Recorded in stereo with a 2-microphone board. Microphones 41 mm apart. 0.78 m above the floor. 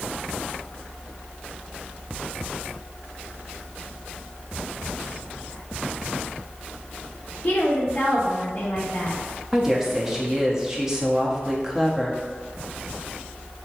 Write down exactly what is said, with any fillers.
Peter was in sales or something like that. I dare say she is. She's so awfully clever.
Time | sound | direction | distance
7.4 | a woman speaking | 45° left (ahead or behind) | 1.2 m
9.5 | a woman speaking | 10° right (ahead or behind) | 0.8 m